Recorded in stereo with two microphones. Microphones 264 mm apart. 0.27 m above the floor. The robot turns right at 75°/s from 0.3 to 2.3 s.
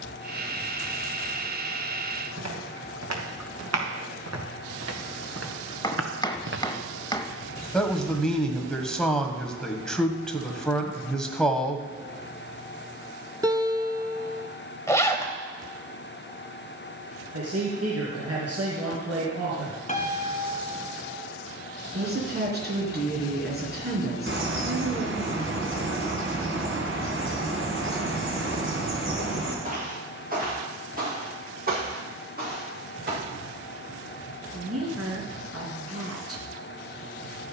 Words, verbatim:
That was the meaning of their song as they trooped to the front of his call. They see Peter and had to sing one play often. Was attached to a deity as attendants. Never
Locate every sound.
2.4 s footsteps: 80° right, 3.5 m; by 6.7 s 45° right (ahead or behind), 1.3 m
5.8 s chopping: 15° left (ahead or behind), 0.7 m
7.7 s a man speaking: 5° left (ahead or behind), 1.4 m
13.4 s a guitar: 15° right (ahead or behind), 0.8 m
14.9 s a zipper: 10° left (ahead or behind), 1.2 m
17.3 s a man speaking: 65° right (ahead or behind), 3.5 m
19.9 s a piano: 30° left (ahead or behind), 1.0 m
21.9 s a woman speaking: 40° right (ahead or behind), 3.5 m
24.3 s a bird: 50° right (ahead or behind), 2.5 m
29.6 s footsteps: 30° right (ahead or behind), 6.5 m; by 33.2 s 35° right (ahead or behind), 9.5 m
34.5 s a woman speaking: 65° right (ahead or behind), 3 m